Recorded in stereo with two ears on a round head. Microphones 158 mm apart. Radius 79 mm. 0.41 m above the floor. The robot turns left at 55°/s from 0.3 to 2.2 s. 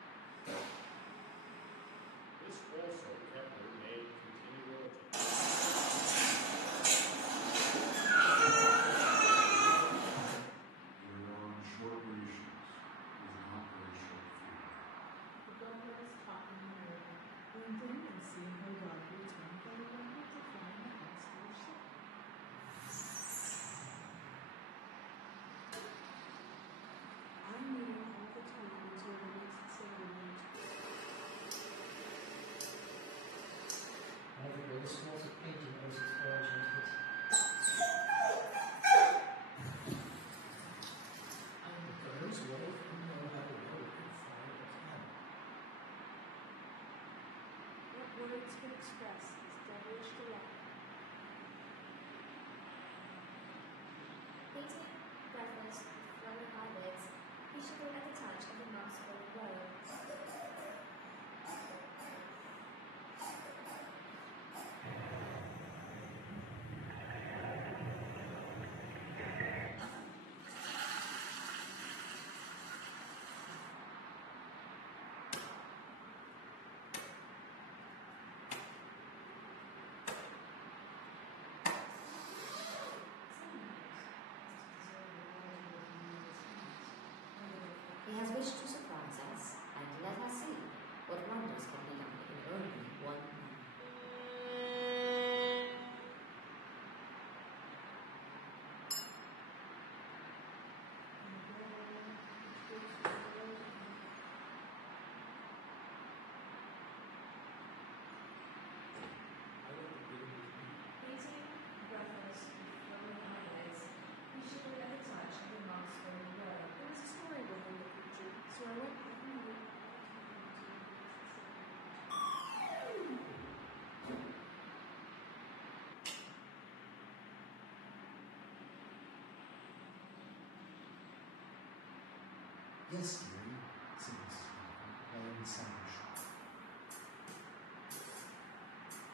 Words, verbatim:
This also kept her maid continual attention. We're on short rations with not very short food. The governor was talking in America when then and seeing her daughter return, they remembered to find the house for her son. I knew all the time until the next settlement. However, this was a painting as its origins. And the girl's wife who know how to work and find a camel. What words can express this devilish delight? Painting, breathless, with flowing eyelids, he shivered at the touch of the monk's old robe. He has wished to surprise us, and let us see what wonders can be done in only one man. Painting, breathless, with flowing eyelids, he shivered at the touch of the monk's old robe. There was a story within the picture, so I went with him. Yes, dearie, said Missus Malcolm, playing the sandwich.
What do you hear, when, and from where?
0.5 s a gunshot: 45° left, 1.7 m; by 1.0 s 10° left, 1.7 m
2.4 s a man speaking: 55° right (ahead or behind), 1.9 m
5.1 s a baby crying: 35° right (ahead or behind), 2 m
11.0 s a man speaking: 70° right (ahead or behind), 3.5 m
15.5 s a woman speaking: 40° right (ahead or behind), 1.3 m
17.5 s a woman speaking: 25° left (ahead or behind), 0.8 m
22.5 s a squeak: 30° right (ahead or behind), 1.7 m
25.7 s tapping: 40° right (ahead or behind), 2.5 m
27.4 s a woman speaking: 20° right (ahead or behind), 0.8 m
30.5 s a camera shutter: 25° right (ahead or behind), 2.5 m
34.4 s a man speaking: 5° right (ahead or behind), 3 m
35.9 s a flute: 40° right (ahead or behind), 2.5 m
37.3 s a dog barking: 10° right (ahead or behind), 1.4 m
39.6 s running footsteps: 25° left (ahead or behind), 0.7 m; by 41.5 s 30° right (ahead or behind), 1.4 m
41.6 s a woman speaking: 60° right (ahead or behind), 3 m
47.9 s a woman speaking: 25° right (ahead or behind), 0.9 m
54.5 s a woman speaking: 20° right (ahead or behind), 1.3 m
59.8 s a cough: 5° right (ahead or behind), 2.5 m
64.8 s breathing: 75° right (ahead or behind), 1.4 m
69.8 s a toilet flushing: 65° right (ahead or behind), 0.9 m
75.3 s hammering: 55° left (ahead or behind), 1.2 m
81.9 s a zipper: 30° right (ahead or behind), 2.5 m
83.3 s a woman speaking: 60° right (ahead or behind), 2.5 m
88.1 s a woman speaking: 25° right (ahead or behind), 1.4 m
93.8 s a violin: 30° right (ahead or behind), 0.8 m
98.9 s a bell: 5° left (ahead or behind), 0.5 m
101.2 s a woman speaking: 40° right (ahead or behind), 1.7 m
103.0 s a door slam: 20° right (ahead or behind), 0.6 m
109.6 s a woman speaking: 10° right (ahead or behind), 1.3 m
111.0 s a woman speaking: 60° right (ahead or behind), 1.9 m
116.8 s a woman speaking: 15° left (ahead or behind), 1.0 m
119.0 s a woman speaking: 10° left (ahead or behind), 1.3 m
122.1 s crushing: 65° left (ahead or behind), 1.1 m
126.0 s a clap: 65° right (ahead or behind), 3 m
132.9 s a man speaking: 50° left (ahead or behind), 1.4 m
136.2 s a snare drum: 50° right (ahead or behind), 3 m